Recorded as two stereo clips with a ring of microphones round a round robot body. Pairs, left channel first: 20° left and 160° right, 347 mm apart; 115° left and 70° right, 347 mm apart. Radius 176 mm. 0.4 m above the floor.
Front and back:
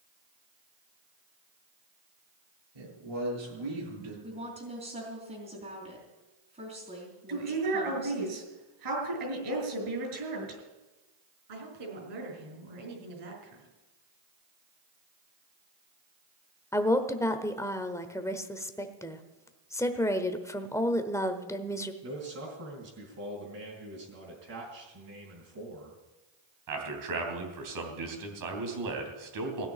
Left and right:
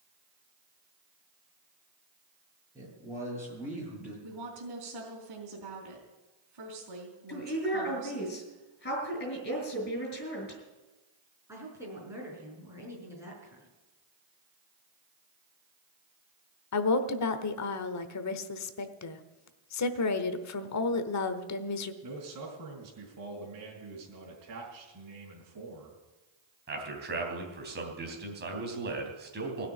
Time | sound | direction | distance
2.8 | a man speaking | 150° right | 8 m
4.2 | a woman speaking | 85° right | 3.5 m
7.3 | a woman speaking | 175° left | 6.5 m
11.5 | a woman speaking | 150° right | 5.5 m
16.7 | a woman speaking | 100° left | 1.1 m
22.0 | a man speaking | 110° right | 3.5 m
26.7 | a man speaking | 130° right | 3 m